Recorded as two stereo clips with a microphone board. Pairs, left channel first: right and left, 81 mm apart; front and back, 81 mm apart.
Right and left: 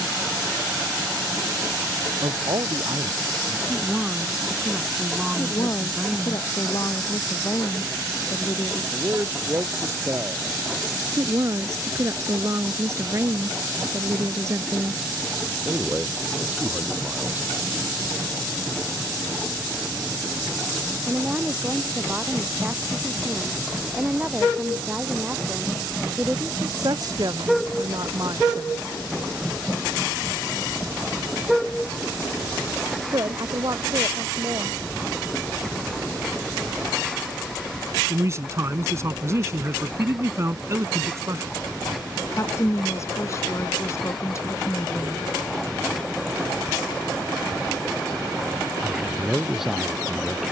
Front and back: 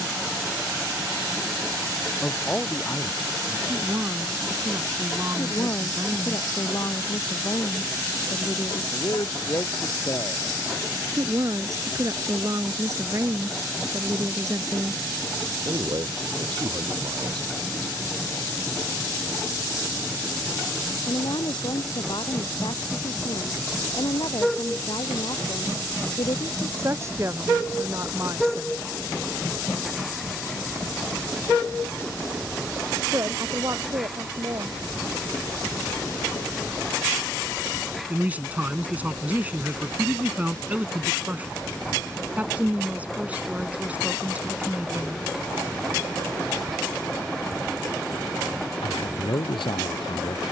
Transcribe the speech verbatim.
Of all the items, it was to put up so long it with was Mister Burns. Put up so long with Mister Burns, said Wiggins. The words broke the spell. It was to put up so long with Mister Burns, said Lydia resentfully. Anyway, it's two hundred miles. When a man is going to the bottom as fast as he can, and another comes diving after him, he didn't... Such devils are not my subject. Good, I can walk through it once more. In recent times, this opposition has repeatedly found eloquent expression. Captain Nemo's first words were spoken to the Canadian. I have no desire to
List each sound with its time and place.
2.2 s a man speaking: 75° left
3.7 s a woman speaking: 175° left
5.4 s a woman speaking: 45° right
8.9 s a man speaking: 35° left
11.2 s a woman speaking: 135° left
15.7 s a man speaking: 160° left
21.1 s a woman speaking: 15° left
26.8 s a woman speaking: 125° left
33.1 s a woman speaking: 130° left
38.1 s a man speaking: 120° left
42.4 s a woman speaking: 120° right
48.8 s a man speaking: 5° left